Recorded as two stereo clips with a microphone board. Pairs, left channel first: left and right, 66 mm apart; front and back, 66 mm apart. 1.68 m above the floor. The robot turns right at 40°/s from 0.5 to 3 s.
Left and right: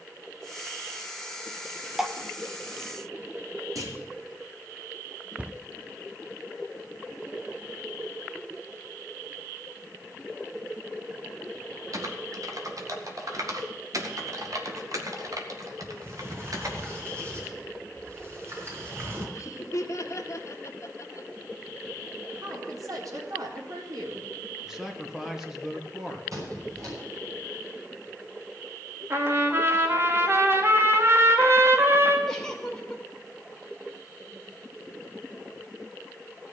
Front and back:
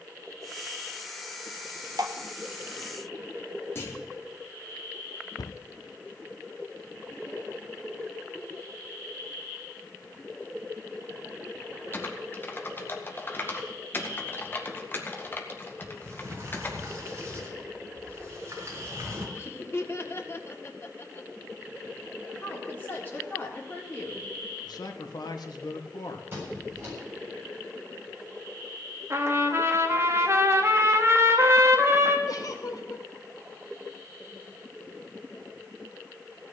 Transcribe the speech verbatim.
Such a thought occur to you? Sacrifice is but a part.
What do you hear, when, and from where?
2.0 s dripping: 175° right, 1.3 m; by 2.1 s 165° right, 1.3 m
3.8 s a clunk: 55° right, 4 m
5.4 s a cupboard door: 20° right, 0.5 m
11.9 s typing on a keyboard: 60° right, 1.9 m
15.8 s a sliding door: 135° right, 4 m
19.4 s laughter: 50° left, 1.9 m
22.4 s a woman speaking: 60° right, 4 m
24.6 s a man speaking: 5° right, 2.0 m
26.3 s a squeak: 125° right, 7.5 m
29.1 s a trumpet: 135° right, 1.8 m
32.3 s a giggle: 10° left, 1.9 m